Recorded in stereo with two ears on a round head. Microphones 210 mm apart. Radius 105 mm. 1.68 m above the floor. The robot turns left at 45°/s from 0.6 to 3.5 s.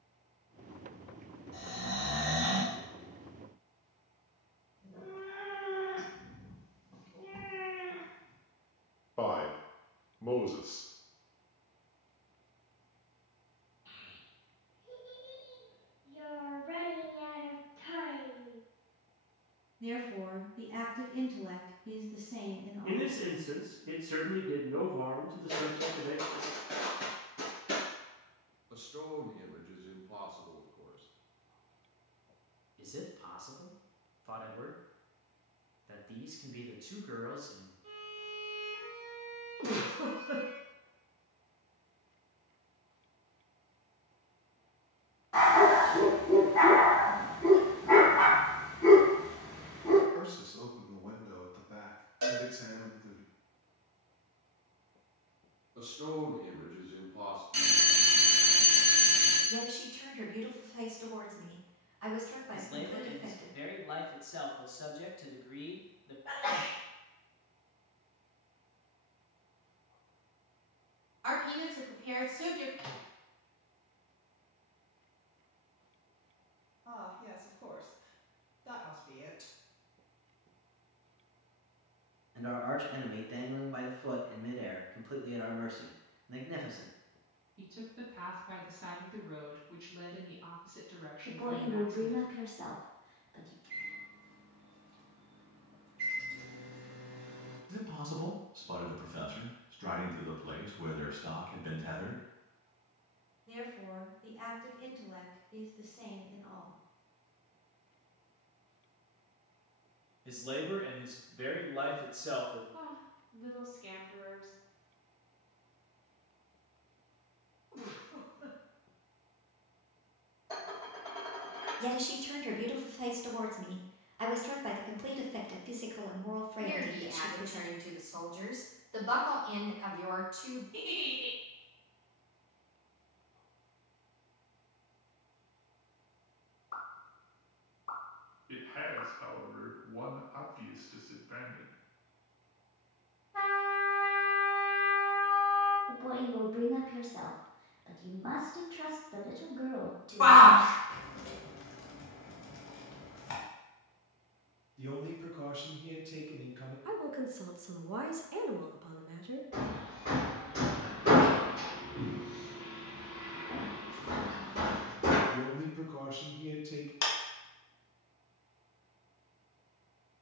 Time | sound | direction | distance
1.5 | snoring | 40° left | 1.4 m
4.8 | a cat meowing | centre (ahead or behind) | 0.9 m
9.2 | a man speaking | 10° left (ahead or behind) | 0.6 m
13.8 | a child speaking | 10° right (ahead or behind) | 1.5 m
19.8 | a woman speaking | 35° right (ahead or behind) | 1.3 m
22.8 | a man speaking | 80° right | 0.8 m
25.5 | footsteps | 20° left (ahead or behind) | 1.7 m
28.7 | a man speaking | 45° right (ahead or behind) | 0.6 m
32.8 | a man speaking | 70° right (ahead or behind) | 0.6 m
37.8 | a violin | 25° right (ahead or behind) | 0.7 m
39.6 | a giggle | 50° right (ahead or behind) | 0.7 m
45.3 | a dog barking | 10° left (ahead or behind) | 1.3 m
50.1 | a man speaking | 85° right | 1.7 m
52.2 | a cowbell | 80° right | 0.9 m
55.8 | a man speaking | 40° right (ahead or behind) | 1.2 m
57.5 | a bell | 25° right (ahead or behind) | 0.9 m
59.5 | a woman speaking | 60° right (ahead or behind) | 1.1 m
62.5 | a man speaking | 75° left (ahead or behind) | 0.8 m
66.2 | a sneeze | 5° right (ahead or behind) | 1.0 m
71.2 | a woman speaking | 70° right (ahead or behind) | 1.4 m
72.8 | a microwave | 5° right (ahead or behind) | 0.5 m
76.8 | a woman speaking | 20° right (ahead or behind) | 1.0 m
82.3 | a man speaking | 55° right (ahead or behind) | 0.8 m
87.6 | a woman speaking | 40° right (ahead or behind) | 1.6 m
91.2 | a woman speaking | 85° right | 2.0 m
93.6 | a microwave | 80° right | 2.0 m
97.7 | a man speaking | 35° right (ahead or behind) | 1.1 m
103.5 | a woman speaking | centre (ahead or behind) | 1.3 m
110.2 | a man speaking | 20° right (ahead or behind) | 0.9 m
112.7 | a woman speaking | 30° right (ahead or behind) | 1.2 m
117.7 | a giggle | 10° right (ahead or behind) | 1.2 m
120.5 | dishes clattering | 15° right (ahead or behind) | 1.3 m
121.8 | a woman speaking | 25° right (ahead or behind) | 0.6 m
126.6 | a woman speaking | 80° right | 1.6 m
130.7 | a giggle | 70° right (ahead or behind) | 1.1 m
136.7 | a pop | 30° left (ahead or behind) | 1.5 m
138.5 | a man speaking | 70° right (ahead or behind) | 1.6 m
143.3 | a trumpet | 5° right (ahead or behind) | 1.5 m
145.9 | a woman speaking | 15° right (ahead or behind) | 1.1 m
150.2 | a shout | 55° left (ahead or behind) | 0.6 m
154.8 | a man speaking | 45° right (ahead or behind) | 1.5 m
156.8 | a woman speaking | 65° right (ahead or behind) | 0.5 m
159.5 | hammering | 30° right (ahead or behind) | 1.6 m
165.3 | a man speaking | 15° right (ahead or behind) | 0.7 m
167.0 | a clap | 60° left (ahead or behind) | 0.7 m